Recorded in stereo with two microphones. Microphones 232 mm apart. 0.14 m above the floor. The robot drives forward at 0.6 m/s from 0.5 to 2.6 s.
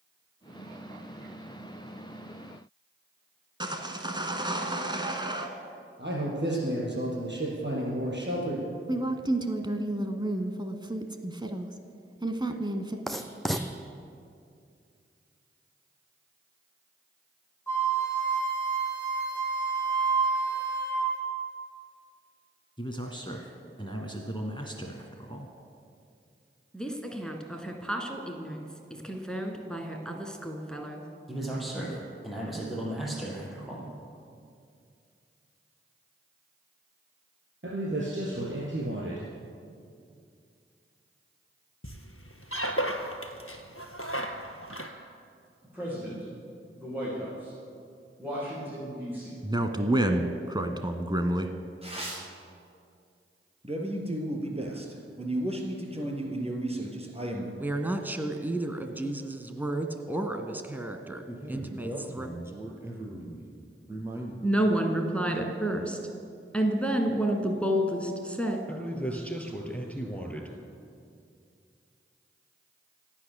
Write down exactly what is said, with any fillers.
I hope this may result in the ship finding more shelter. We walked into a dirty little room full of flutes and fiddles, and a fat man fit. He was our serf, and I was a little master after all. This account of her partial ignorance is confirmed by her other schoolfellow. He was our serf, and I was a little master after all. I believe that's just what Auntie wanted. President, the White House, Washington, D C Now to win, cried Tom grimly. Whatever you do will be best. When you wish me to join you in your researches, I am. We are not sure either of Jesus' words or of his character, intimates the No one replied at first, and then one of the boldest said, I believe that's just what Auntie wanted.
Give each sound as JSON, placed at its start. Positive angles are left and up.
{"t": 3.6, "sound": "sawing", "side_deg": -20, "distance_m": 1.2}
{"t": 6.0, "sound": "a man speaking", "side_deg": -50, "distance_m": 4.5}
{"t": 8.9, "sound": "a woman speaking", "side_deg": -20, "distance_m": 1.1}
{"t": 13.1, "sound": "writing", "side_deg": 0, "distance_m": 1.1}
{"t": 17.7, "sound": "a flute", "side_deg": 10, "distance_m": 2.5}
{"t": 22.8, "sound": "a man speaking", "side_deg": 20, "distance_m": 1.4}
{"t": 26.7, "sound": "a woman speaking", "side_deg": 5, "distance_m": 1.8}
{"t": 31.3, "sound": "a man speaking", "side_deg": 0, "distance_m": 4.5}
{"t": 37.6, "sound": "a man speaking", "side_deg": -55, "distance_m": 2.5}
{"t": 41.8, "sound": "a squeak", "side_deg": 70, "distance_m": 1.4}
{"t": 45.6, "sound": "a man speaking", "side_deg": -10, "distance_m": 8.0}
{"t": 49.4, "sound": "a man speaking", "side_deg": -20, "distance_m": 1.1}
{"t": 51.8, "sound": "tearing paper", "side_deg": -25, "distance_m": 5.0}
{"t": 53.6, "sound": "a man speaking", "side_deg": -25, "distance_m": 3.0}
{"t": 57.6, "sound": "a woman speaking", "side_deg": -10, "distance_m": 1.1}
{"t": 61.3, "sound": "a man speaking", "side_deg": -10, "distance_m": 3.0}
{"t": 64.4, "sound": "a woman speaking", "side_deg": 5, "distance_m": 1.7}
{"t": 68.7, "sound": "a man speaking", "side_deg": 5, "distance_m": 2.5}